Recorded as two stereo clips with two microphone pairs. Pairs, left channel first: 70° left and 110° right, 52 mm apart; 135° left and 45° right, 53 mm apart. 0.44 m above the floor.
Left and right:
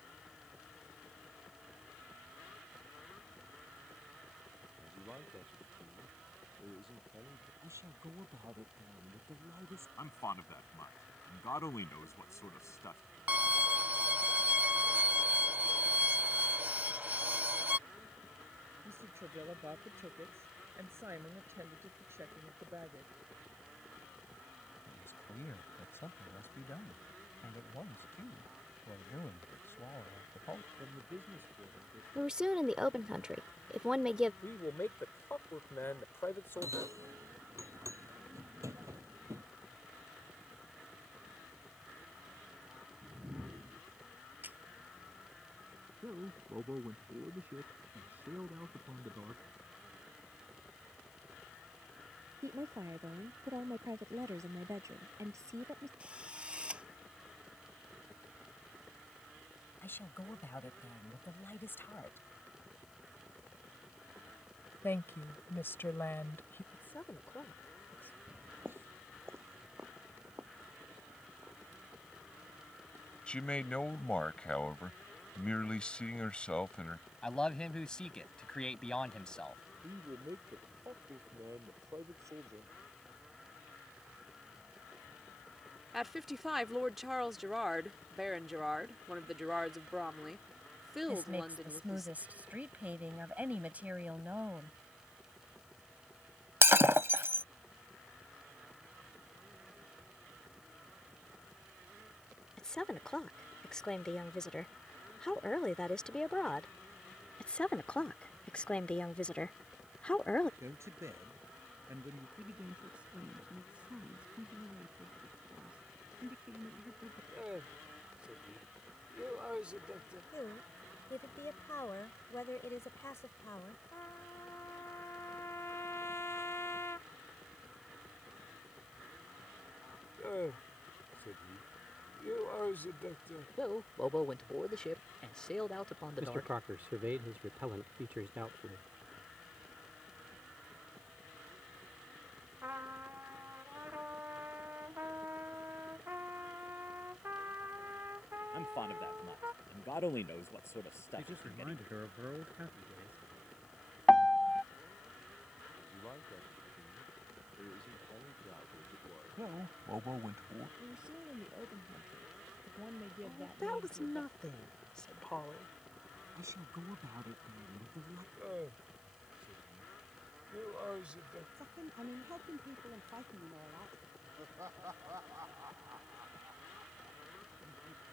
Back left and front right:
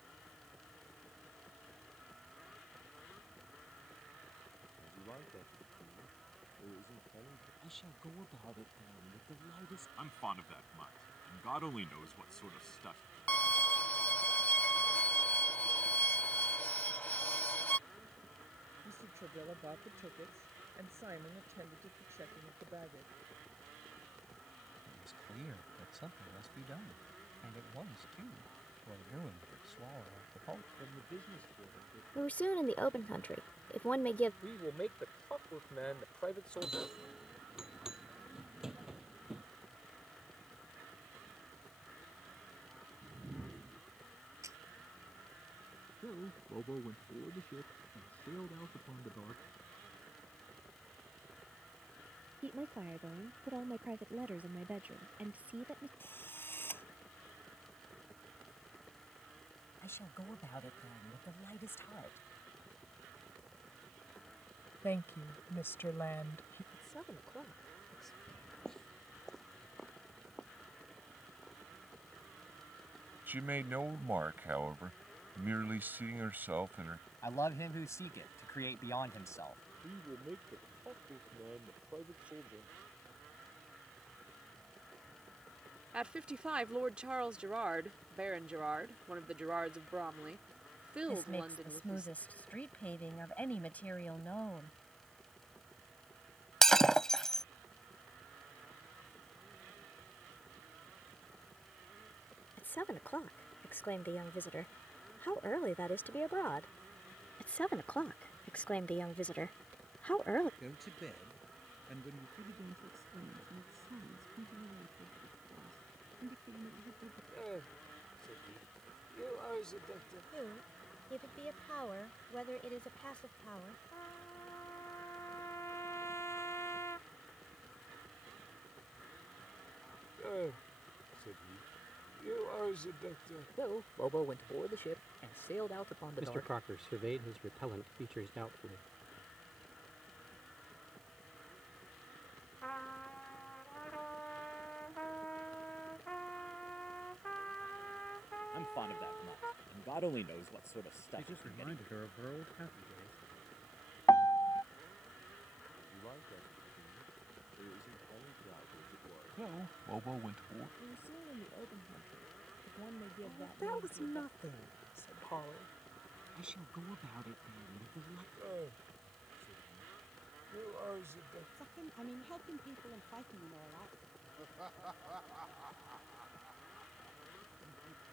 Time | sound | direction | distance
4.8 | a man speaking | 170° left | ?
7.6 | a woman speaking | 140° right | ?
10.0 | a man speaking | 55° left | ?
13.3 | a violin | 170° right | ?
18.9 | a woman speaking | 75° right | ?
24.9 | a man speaking | 35° left | ?
30.8 | a man speaking | 160° right | ?
32.1 | a woman speaking | 175° left | ?
34.4 | a man speaking | 70° left | ?
36.6 | a bell | 125° right | ?
43.0 | a whoosh | 120° right | ?
44.4 | a camera shutter | 60° right | ?
46.0 | a man speaking | 165° right | ?
52.4 | a woman speaking | 110° right | ?
56.0 | a drill | straight behind | ?
59.8 | a woman speaking | 105° left | ?
64.8 | a woman speaking | 100° left | ?
66.7 | a woman speaking | 50° left | ?
68.3 | footsteps | 170° right | ?
73.3 | a man speaking | straight ahead | ?
77.2 | a man speaking | 140° left | ?
79.8 | a man speaking | 115° right | ?
85.9 | a woman speaking | 25° right | ?
91.1 | a woman speaking | 170° right | ?
96.6 | breaking glass | 150° right | ?
102.6 | a woman speaking | 135° left | ?
107.4 | a woman speaking | 100° left | ?
110.6 | a man speaking | 140° right | ?
112.4 | a woman speaking | 45° right | ?
117.3 | a man speaking | 165° right | ?
120.3 | a woman speaking | 65° left | ?
123.9 | a trumpet | 105° left | ?
130.2 | a man speaking | 80° left | ?
133.6 | a man speaking | 130° left | ?
136.2 | a man speaking | 120° right | ?
142.6 | a trumpet | 160° right | ?
148.5 | a man speaking | 100° left | ?
151.2 | a man speaking | 170° right | ?
154.1 | a piano | 145° left | ?
155.8 | a man speaking | 135° left | ?
159.4 | a man speaking | 120° right | ?
160.8 | a woman speaking | 175° left | ?
163.2 | a woman speaking | 135° left | ?
166.3 | a woman speaking | 120° right | ?
168.3 | a man speaking | 50° right | ?
171.6 | a woman speaking | 140° right | ?
174.4 | laughter | 125° right | ?